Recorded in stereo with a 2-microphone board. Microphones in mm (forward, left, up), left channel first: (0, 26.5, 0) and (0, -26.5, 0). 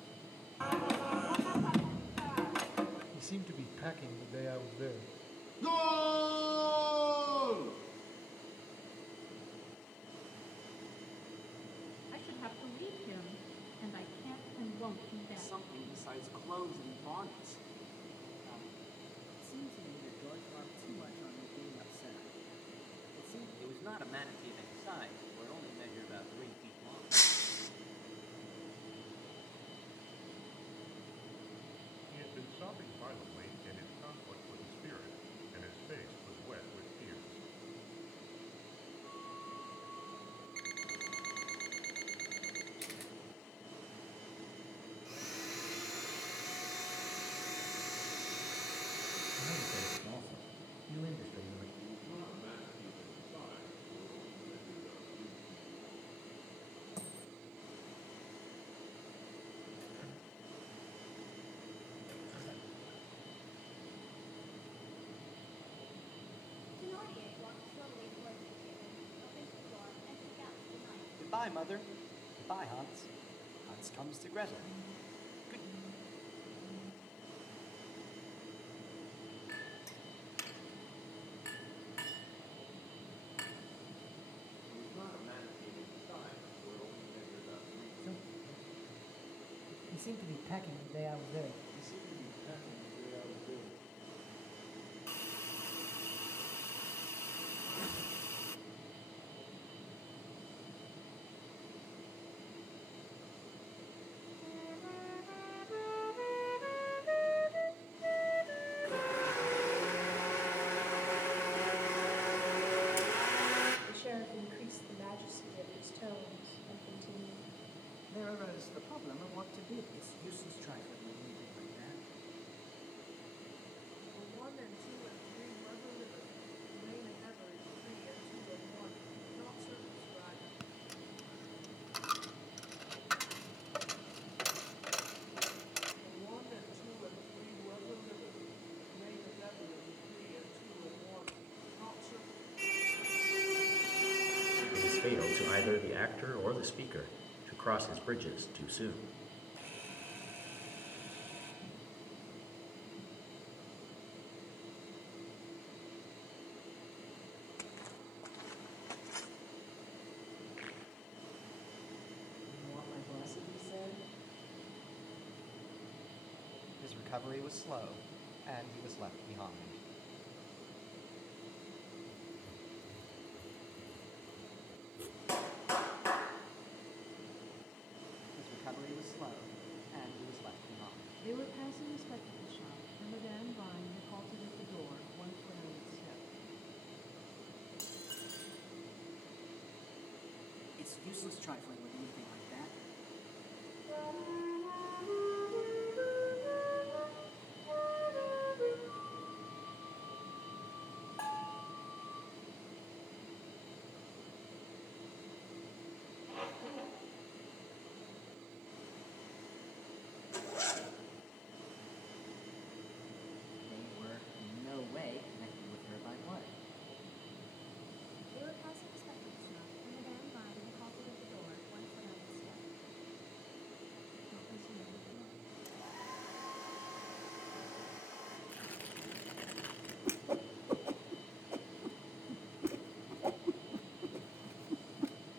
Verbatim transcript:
He seemed to be packing the day I was there. Goal! I should have to leave him, and I can't and won't do that. Something besides clothes and bonnets. Um, it seemed to me that George harped too much on me being upset. It seemed it was not a manatee of any size, for it only measured about three feet long. He had been sobbing violently in his conflict with the spirit, and his face was wet with tears. New industry. Goodbye, Mother. Goodbye, Hans. Hans comes to Gretel. Good. He seemed to be packing the day I was there. He seemed to be packing the day I was there. The sheriff increased the majesty of his tones and continued. There arose the problem of what to do. It's useless trifling with anything like that. For one and two and three mother livers, remain and ever is three and two and one, not circumscribed. For one and two and three mother livers, remain and ever is three and two and one, not circumscribed. It is fatal to either the actor or the speaker to cross his bridges too soon. You want my blessing, he said? His recovery was slow, and he was left behind. Recovery was slow, and he was left behind. They were passing a spectacle shop, and Madame Vine had halted at the door, one foot on each step. It's useless trifling with anything like that. Way connected with her by blood. They were passing a spectacle shop, and Madame Vine had halted at the door, one foot on each step. What was he doing?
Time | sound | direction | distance
0.6 | singing | centre (ahead or behind) | 2.0 m
3.1 | a man speaking | 15° right (ahead or behind) | 1.2 m
5.6 | a shout | 20° left (ahead or behind) | 2 m
12.1 | a woman speaking | 55° left (ahead or behind) | 3 m
15.4 | a woman speaking | 20° right (ahead or behind) | 2 m
19.4 | a man speaking | 45° left (ahead or behind) | 2.5 m
23.6 | a man speaking | 25° right (ahead or behind) | 1.1 m
27.1 | breaking glass | 75° left (ahead or behind) | 1.0 m
32.1 | a man speaking | 30° right (ahead or behind) | 1.4 m
39.0 | a flute | 35° right (ahead or behind) | 8 m
40.6 | an alarm clock | 20° left (ahead or behind) | 1.3 m
42.8 | a camera shutter | centre (ahead or behind) | 3 m
45.0 | a blender | 5° right (ahead or behind) | 3 m
49.4 | a man speaking | 35° right (ahead or behind) | 3 m
51.8 | a man speaking | 10° left (ahead or behind) | 5.5 m
57.0 | a dropped coin | 80° left | 2 m
59.8 | dripping | 10° right (ahead or behind) | 8 m
66.8 | a woman speaking | 20° left (ahead or behind) | 4 m
71.2 | a man speaking | 10° left (ahead or behind) | 1.4 m
74.6 | a phone buzzing | 40° right (ahead or behind) | 7 m
79.5 | a clink | 70° left (ahead or behind) | 2.5 m
84.7 | a man speaking | 40° left (ahead or behind) | 9.5 m
88.0 | a man speaking | 50° left (ahead or behind) | 3.5 m
89.9 | a man speaking | 30° right (ahead or behind) | 1.4 m
91.7 | a man speaking | 15° right (ahead or behind) | 5 m
95.1 | a hiss | 55° left (ahead or behind) | 0.7 m
97.6 | a whoosh | 50° left (ahead or behind) | 6 m
104.4 | a flute | centre (ahead or behind) | 0.7 m
108.8 | a blender | 45° left (ahead or behind) | 3.5 m
113.9 | a woman speaking | 35° right (ahead or behind) | 3.5 m
118.1 | a man speaking | 15° left (ahead or behind) | 2.0 m
119.9 | a man speaking | 40° right (ahead or behind) | 3.5 m
124.2 | a woman speaking | 5° right (ahead or behind) | 4 m
130.6 | a dropped coin | centre (ahead or behind) | 0.9 m
136.0 | a woman speaking | 5° right (ahead or behind) | 4.5 m
141.3 | footsteps | 45° right (ahead or behind) | 1.2 m
142.6 | a car horn | centre (ahead or behind) | 5.5 m
144.7 | a man speaking | 35° right (ahead or behind) | 2.5 m
149.6 | a camera shutter | 40° right (ahead or behind) | 10 m
151.6 | footsteps | 80° left | 1.0 m
157.6 | footsteps | 75° left (ahead or behind) | 0.7 m
160.6 | a pop | 35° right (ahead or behind) | 9.5 m
162.4 | a woman speaking | centre (ahead or behind) | 9.5 m
166.8 | a man speaking | 20° right (ahead or behind) | 1.2 m
172.1 | writing | 40° right (ahead or behind) | 1.4 m
175.3 | a clap | 50° left (ahead or behind) | 4 m
178.4 | a man speaking | 20° right (ahead or behind) | 1.4 m
181.2 | a woman speaking | 20° left (ahead or behind) | 2.0 m
187.8 | dishes clattering | 75° left (ahead or behind) | 4.5 m
190.8 | a man speaking | 45° left (ahead or behind) | 2.5 m
193.9 | a flute | 35° right (ahead or behind) | 4 m
198.9 | a flute | 10° left (ahead or behind) | 9 m
201.2 | a bell | 50° left (ahead or behind) | 5 m
206.3 | a squeak | 5° right (ahead or behind) | 2.5 m
210.3 | a zipper | 65° left (ahead or behind) | 2 m
213.7 | a man speaking | 35° left (ahead or behind) | 1.5 m
218.3 | a woman speaking | 45° right (ahead or behind) | 1.7 m
224.3 | a man speaking | 45° left (ahead or behind) | 8.5 m
225.7 | a hair dryer | 60° left (ahead or behind) | 5.5 m
228.5 | tearing paper | 35° left (ahead or behind) | 1.1 m
230.1 | a whoosh | 55° right (ahead or behind) | 0.5 m